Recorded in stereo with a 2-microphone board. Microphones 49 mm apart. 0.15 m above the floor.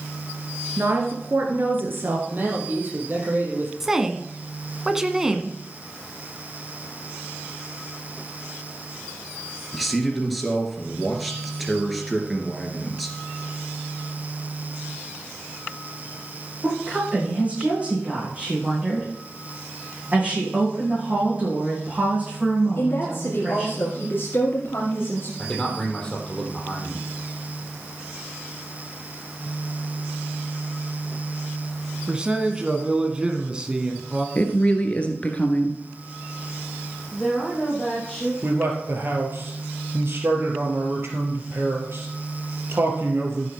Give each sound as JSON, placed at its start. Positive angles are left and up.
{"t": 0.8, "sound": "a woman speaking", "side_deg": -50, "distance_m": 2.0}
{"t": 2.3, "sound": "a man speaking", "side_deg": -45, "distance_m": 5.0}
{"t": 3.8, "sound": "a woman speaking", "side_deg": -10, "distance_m": 1.2}
{"t": 9.7, "sound": "a man speaking", "side_deg": 0, "distance_m": 3.0}
{"t": 16.6, "sound": "a woman speaking", "side_deg": -30, "distance_m": 9.0}
{"t": 22.8, "sound": "a woman speaking", "side_deg": 45, "distance_m": 3.0}
{"t": 25.4, "sound": "a man speaking", "side_deg": 15, "distance_m": 5.5}
{"t": 32.1, "sound": "a man speaking", "side_deg": -20, "distance_m": 1.7}
{"t": 34.4, "sound": "a woman speaking", "side_deg": 25, "distance_m": 2.0}
{"t": 37.1, "sound": "a woman speaking", "side_deg": 5, "distance_m": 5.5}
{"t": 38.4, "sound": "a man speaking", "side_deg": -55, "distance_m": 4.0}